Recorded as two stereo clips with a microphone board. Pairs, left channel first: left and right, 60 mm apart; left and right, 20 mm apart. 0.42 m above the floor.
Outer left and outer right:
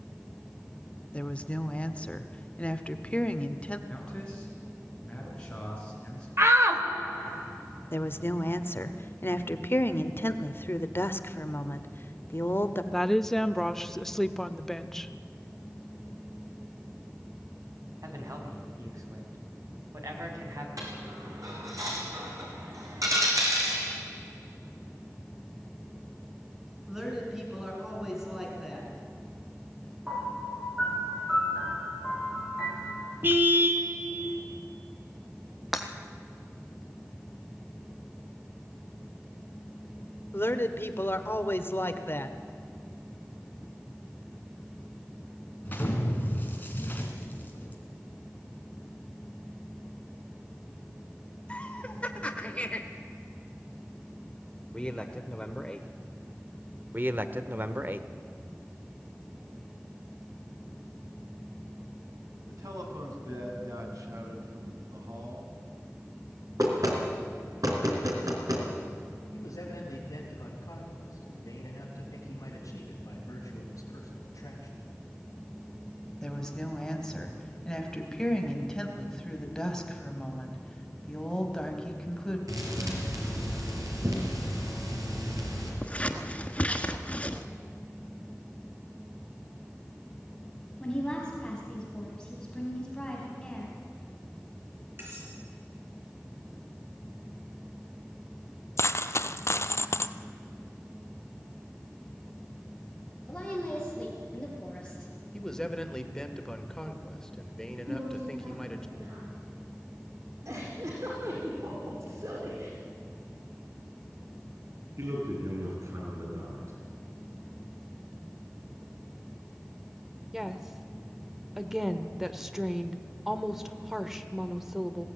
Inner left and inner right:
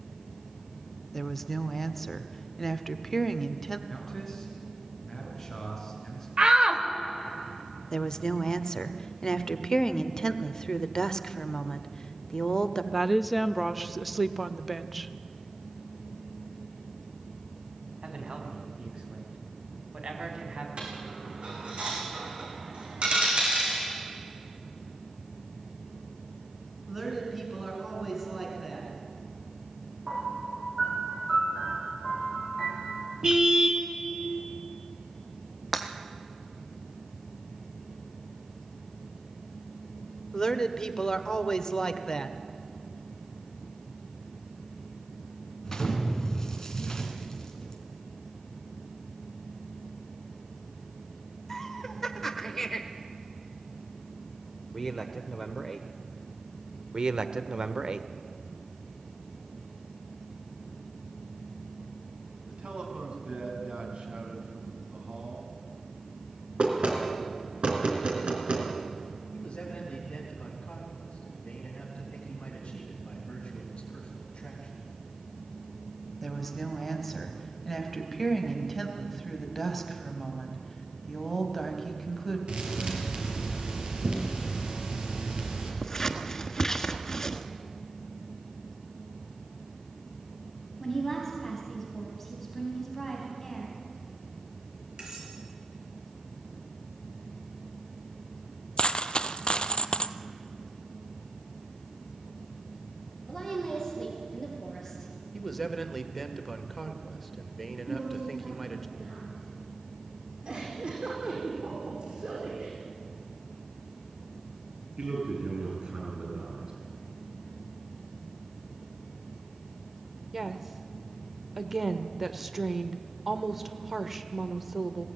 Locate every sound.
1.1 s a woman speaking: 20° left (ahead or behind), 1.1 m
3.9 s a man speaking: 15° left (ahead or behind), 6.5 m
6.4 s a shout: 50° right (ahead or behind), 1.9 m
7.9 s a woman speaking: 40° left (ahead or behind), 1.1 m
12.9 s a woman speaking: 5° left (ahead or behind), 0.8 m
18.0 s a man speaking: 65° right (ahead or behind), 4 m
20.8 s a dropped coin: 70° right (ahead or behind), 4.5 m
26.9 s a man speaking: 5° right (ahead or behind), 5 m
30.1 s a piano: 15° right (ahead or behind), 8.5 m
33.2 s a car horn: 35° right (ahead or behind), 2 m
35.7 s breaking glass: 5° right (ahead or behind), 1.6 m
40.3 s a man speaking: 40° left (ahead or behind), 1.4 m
45.6 s an explosion: 30° left (ahead or behind), 3.5 m
51.5 s laughter: 20° left (ahead or behind), 1.6 m
54.7 s a man speaking: 15° left (ahead or behind), 1.1 m
56.9 s a man speaking: 35° right (ahead or behind), 1.1 m
62.5 s a man speaking: 70° right (ahead or behind), 4 m
66.6 s knocking: 80° right, 4 m
69.3 s a man speaking: 65° left (ahead or behind), 4 m
76.2 s a woman speaking: 10° left (ahead or behind), 3 m
82.5 s a thud: 75° right (ahead or behind), 5 m
85.8 s scissors: 25° left (ahead or behind), 1.4 m
90.8 s a woman speaking: 15° left (ahead or behind), 3.5 m
95.0 s cutlery clinking: 40° right (ahead or behind), 5 m
98.8 s a dropped coin: 50° left (ahead or behind), 0.7 m
103.3 s a woman speaking: 10° left (ahead or behind), 8 m
105.3 s a man speaking: 10° left (ahead or behind), 1.7 m
107.9 s a woman speaking: 80° right, 8.5 m
110.5 s a giggle: 65° right (ahead or behind), 7.5 m
115.0 s a man speaking: 55° right (ahead or behind), 8 m
120.3 s a woman speaking: 5° right (ahead or behind), 1.2 m